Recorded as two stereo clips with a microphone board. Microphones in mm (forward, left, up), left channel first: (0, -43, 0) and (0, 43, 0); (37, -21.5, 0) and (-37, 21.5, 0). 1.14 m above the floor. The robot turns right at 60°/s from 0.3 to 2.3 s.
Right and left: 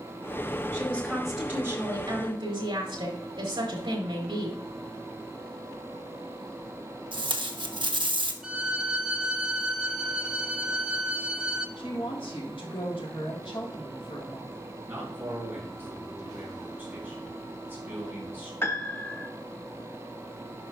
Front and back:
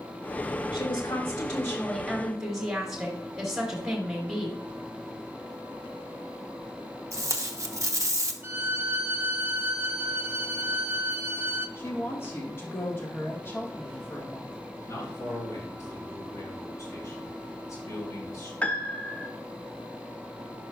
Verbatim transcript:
She was constitutionally unenthusiastic, if such a thing may be. She wants you to go to her at Cheltenham for a moment. Not far away from the railroad station. It's building the school.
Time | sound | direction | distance
0.7 | a woman speaking | 30° right | 2.5 m
7.1 | tape being pulled | 100° left | 0.9 m
8.4 | a violin | 160° left | 0.7 m
11.8 | a woman speaking | 90° right | 1.6 m
14.9 | a man speaking | 25° left | 5 m
18.6 | a piano | 85° right | 0.8 m